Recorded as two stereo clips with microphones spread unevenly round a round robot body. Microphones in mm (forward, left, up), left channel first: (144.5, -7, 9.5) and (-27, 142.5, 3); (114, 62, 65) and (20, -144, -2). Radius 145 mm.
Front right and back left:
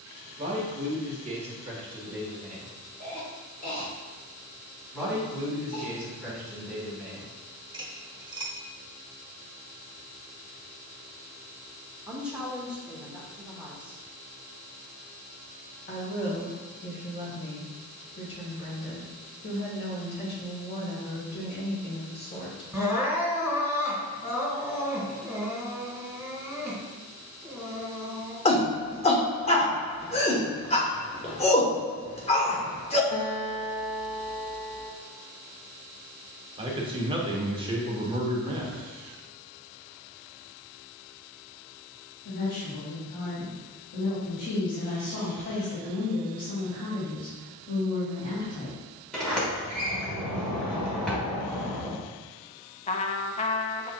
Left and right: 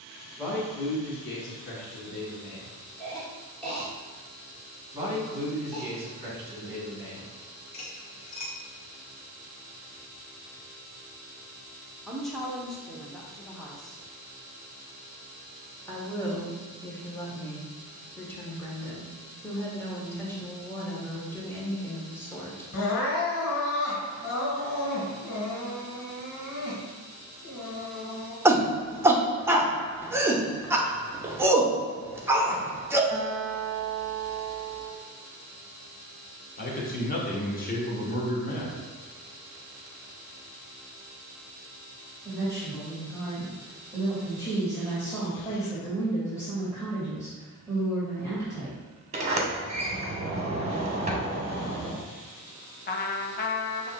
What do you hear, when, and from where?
0.4 s a man speaking: straight behind, 1.0 m; by 2.8 s 65° left, 1.7 m
3.0 s a cough: 45° right, 1.7 m
4.9 s a man speaking: 130° right, 1.4 m
7.7 s cutlery clinking: 75° left, 1.1 m
12.1 s a woman speaking: 150° right, 0.7 m
15.9 s a woman speaking: 30° right, 1.4 m
22.7 s crying: 60° left, 1.6 m
28.4 s a shout: 80° right, 0.9 m
33.1 s a guitar: 165° right, 0.5 m
36.6 s a man speaking: 110° left, 0.8 m
42.2 s a woman speaking: 20° right, 2.0 m
49.1 s a sliding door: 130° right, 1.0 m
52.9 s a trumpet: 25° left, 0.5 m